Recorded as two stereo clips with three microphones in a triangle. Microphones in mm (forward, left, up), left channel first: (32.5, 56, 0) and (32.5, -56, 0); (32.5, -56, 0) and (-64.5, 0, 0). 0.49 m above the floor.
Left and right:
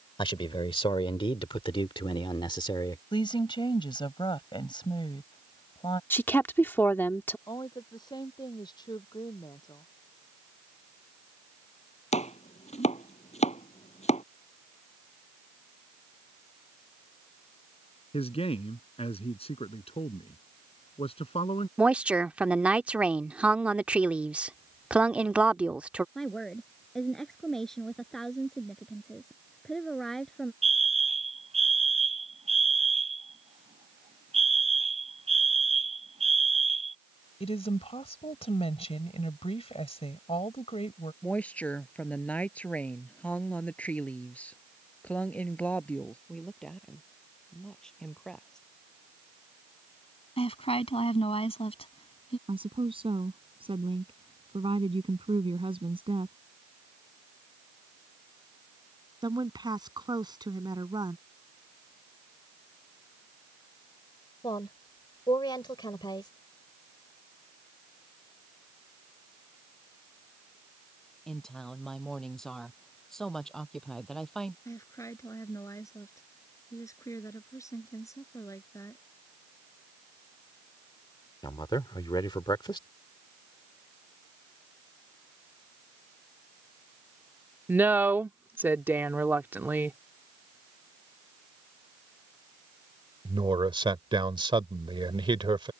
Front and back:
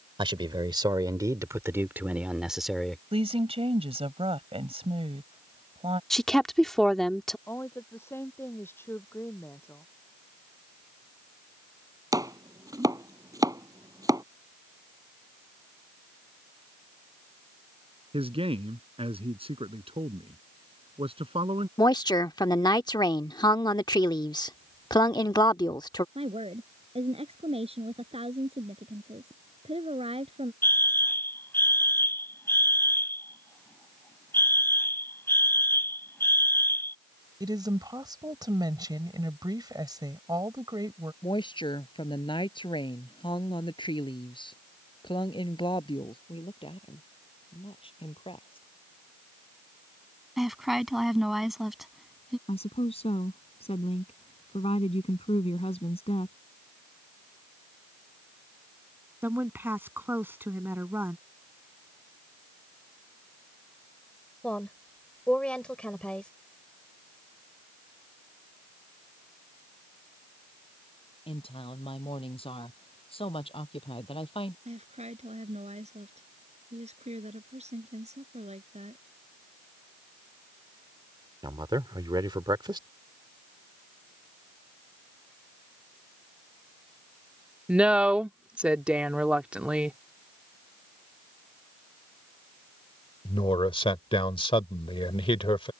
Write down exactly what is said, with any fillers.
I should be very sorry indeed to put the Duke to any unnecessary... Pleasing changes of rough and smooth. Pl- she kept before them till... Only that the same thing is true of Greenmantle. His game, as he'd secretly told me, was to follow in... Moisture from the night's rain hung on the tree leaves, clung in globules to... My word is an exclamation with a thousand significances. Could have arrived from... It is impossible to mention in a brief essay all the great work... Moisture from the night's rain hung on the tree leaves, clung in globules. We looked at him, much impressed. I have cried till I have no eyes left. I suppose so, said Link, provided you can prove your husband's death. Someone passed close to him at a run. one. Oriental canapes. In town, my mornings are so much occupied that I find... I have cried till I have no eyes left. It is queer that a person can suffer like that. Now, Mother, are you ready for breakfast? No, said Dan reluctantly. Nora sat down suddenly and hid her face.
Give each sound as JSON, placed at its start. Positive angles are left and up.
{"t": 0.2, "sound": "a man speaking", "azimuth_deg": 120}
{"t": 3.1, "sound": "a woman speaking", "azimuth_deg": 130}
{"t": 6.1, "sound": "a woman speaking", "azimuth_deg": 50}
{"t": 7.5, "sound": "a woman speaking", "azimuth_deg": 40}
{"t": 12.1, "sound": "chopping", "azimuth_deg": 90}
{"t": 18.1, "sound": "a man speaking", "azimuth_deg": 120}
{"t": 21.8, "sound": "a woman speaking", "azimuth_deg": -15}
{"t": 26.1, "sound": "a woman speaking", "azimuth_deg": 175}
{"t": 30.6, "sound": "a fire alarm", "azimuth_deg": -100}
{"t": 37.4, "sound": "a woman speaking", "azimuth_deg": 100}
{"t": 41.2, "sound": "a woman speaking", "azimuth_deg": 10}
{"t": 46.3, "sound": "a woman speaking", "azimuth_deg": 5}
{"t": 50.4, "sound": "a woman speaking", "azimuth_deg": 60}
{"t": 52.5, "sound": "a woman speaking", "azimuth_deg": -55}
{"t": 59.2, "sound": "a woman speaking", "azimuth_deg": -140}
{"t": 64.4, "sound": "a woman speaking", "azimuth_deg": 50}
{"t": 71.3, "sound": "a woman speaking", "azimuth_deg": 5}
{"t": 74.7, "sound": "a woman speaking", "azimuth_deg": 150}
{"t": 81.4, "sound": "a man speaking", "azimuth_deg": 120}
{"t": 87.7, "sound": "a woman speaking", "azimuth_deg": -140}
{"t": 93.2, "sound": "a man speaking", "azimuth_deg": -55}